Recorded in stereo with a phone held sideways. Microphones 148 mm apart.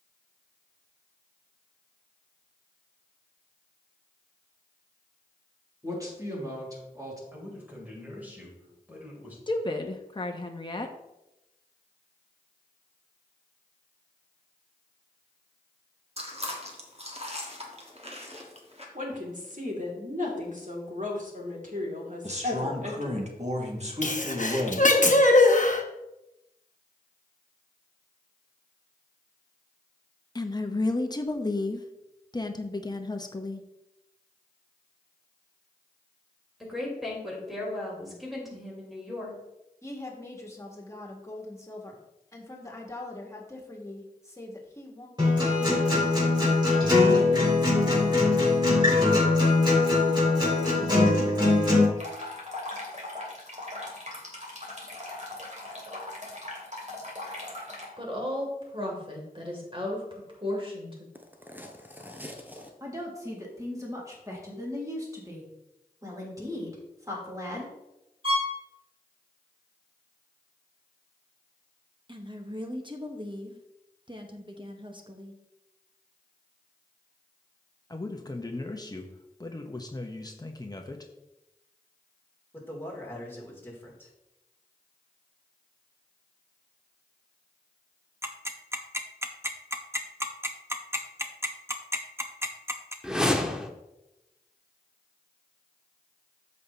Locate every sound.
5.8 s a man speaking: 20° right (ahead or behind), 3 m
7.3 s a man speaking: 10° right (ahead or behind), 3 m
9.5 s a woman speaking: 30° left (ahead or behind), 0.7 m
16.2 s chewing: 40° right (ahead or behind), 1.4 m
18.9 s a woman speaking: 55° right (ahead or behind), 2 m
22.2 s a man speaking: 45° right (ahead or behind), 1.6 m
24.0 s a sneeze: 55° left (ahead or behind), 1.2 m
30.4 s a woman speaking: 25° left (ahead or behind), 0.7 m
36.6 s a woman speaking: centre (ahead or behind), 3.5 m
39.8 s a woman speaking: 20° left (ahead or behind), 1.7 m
45.2 s a guitar: 30° right (ahead or behind), 3.5 m
52.0 s dripping: 50° right (ahead or behind), 2.5 m
58.0 s a woman speaking: 35° right (ahead or behind), 2.5 m
61.1 s footsteps: 10° right (ahead or behind), 0.8 m
62.8 s a woman speaking: 20° right (ahead or behind), 1.8 m
66.0 s a woman speaking: 20° right (ahead or behind), 3 m
68.2 s a violin: 35° right (ahead or behind), 3 m
72.1 s a woman speaking: 30° right (ahead or behind), 1.0 m
77.9 s a man speaking: 25° left (ahead or behind), 0.8 m
82.5 s a man speaking: 15° left (ahead or behind), 2.5 m
88.2 s ticking: 15° right (ahead or behind), 0.8 m
93.0 s a whoosh: 5° right (ahead or behind), 0.8 m